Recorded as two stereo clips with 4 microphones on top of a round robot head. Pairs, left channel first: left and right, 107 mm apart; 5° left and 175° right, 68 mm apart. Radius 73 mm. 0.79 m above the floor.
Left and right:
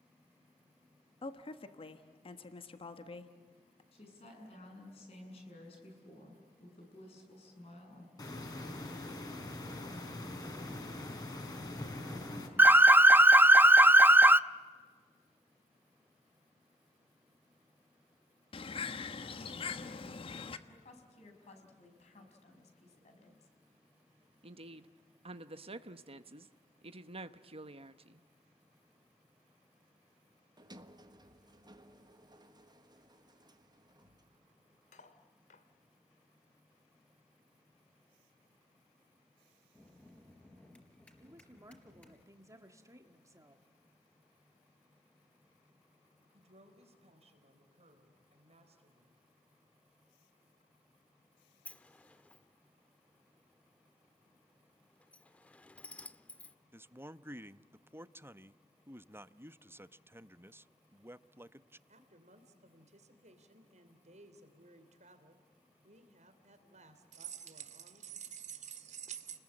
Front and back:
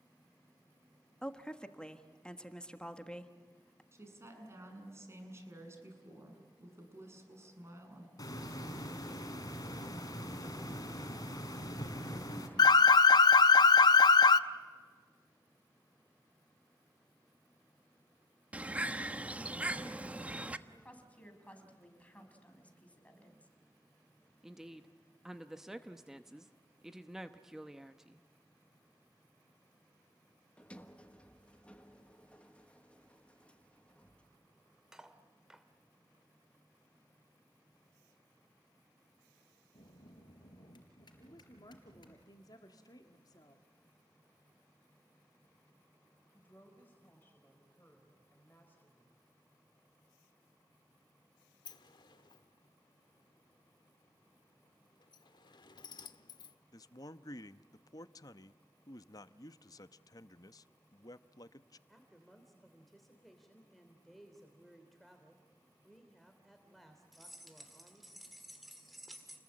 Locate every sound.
1.2 s a woman speaking: 80° left, 1.5 m
3.9 s a woman speaking: 135° left, 7.5 m
8.2 s a hiss: 35° left, 4.5 m
12.6 s an alarm: 20° right, 0.7 m
18.5 s a bird: 115° left, 1.2 m
20.7 s a woman speaking: 75° left, 5 m
24.4 s a woman speaking: 95° right, 0.8 m
30.6 s a sliding door: 65° right, 1.4 m
34.9 s cutlery clinking: 100° left, 1.7 m
39.7 s a bell: 10° left, 4 m
41.2 s a woman speaking: 30° right, 1.8 m
46.3 s a woman speaking: 70° right, 4.5 m
51.6 s a sliding door: 10° left, 0.9 m
56.7 s a man speaking: 25° right, 0.7 m
61.9 s a woman speaking: 85° right, 3 m
67.1 s keys jangling: 85° right, 1.5 m